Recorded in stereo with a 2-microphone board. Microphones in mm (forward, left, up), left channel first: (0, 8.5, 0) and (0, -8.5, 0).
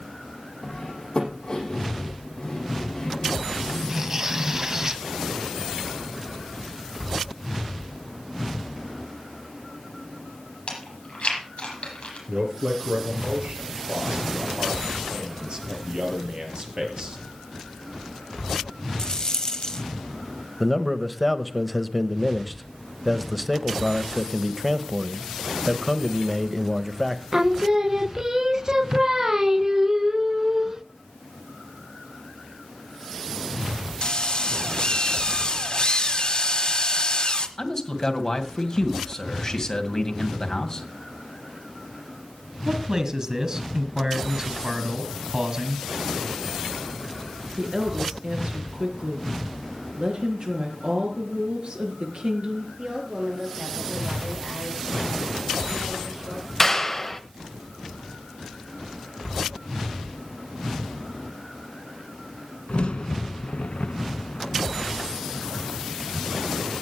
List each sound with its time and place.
0.6 s cutlery clinking: 30° left (ahead or behind), 8.5 m
3.9 s tearing paper: 30° right (ahead or behind), 1.1 m
10.7 s chewing: 60° left (ahead or behind), 7.5 m
12.3 s a man speaking: 60° right (ahead or behind), 4.5 m
19.0 s a rattle: 35° left (ahead or behind), 0.5 m
20.6 s a man speaking: 5° right (ahead or behind), 0.9 m
27.3 s singing: 25° right (ahead or behind), 0.6 m
34.0 s a drill: 50° left (ahead or behind), 1.4 m
37.6 s a man speaking: 25° left (ahead or behind), 2 m
42.6 s a man speaking: 35° right (ahead or behind), 2.5 m
47.6 s a woman speaking: 75° right (ahead or behind), 5 m
52.8 s a woman speaking: 50° right (ahead or behind), 5 m
56.6 s a clap: 20° left (ahead or behind), 1.0 m
62.7 s a crack: 75° left (ahead or behind), 0.6 m